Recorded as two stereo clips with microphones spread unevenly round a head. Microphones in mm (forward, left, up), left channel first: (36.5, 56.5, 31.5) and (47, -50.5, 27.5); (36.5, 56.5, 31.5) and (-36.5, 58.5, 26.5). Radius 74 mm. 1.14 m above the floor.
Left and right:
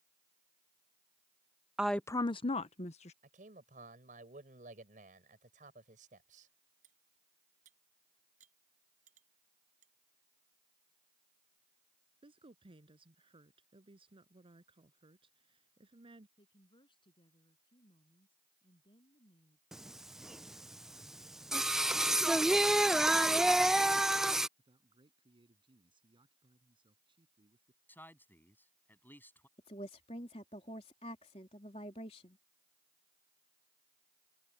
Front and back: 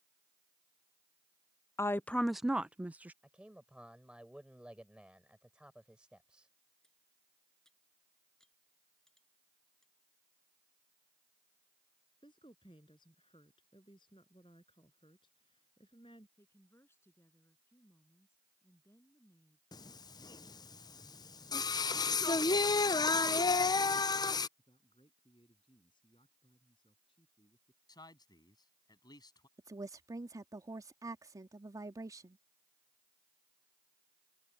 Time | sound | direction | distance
1.8 | a woman speaking | 15° right | ?
3.2 | a man speaking | 100° right | ?
6.8 | cutlery clinking | 85° right | ?
12.2 | a woman speaking | 45° right | ?
16.4 | a woman speaking | 55° left | ?
19.7 | singing | straight ahead | ?
24.6 | a man speaking | 40° right | ?
27.9 | a man speaking | 25° left | ?
29.6 | a woman speaking | 140° left | ?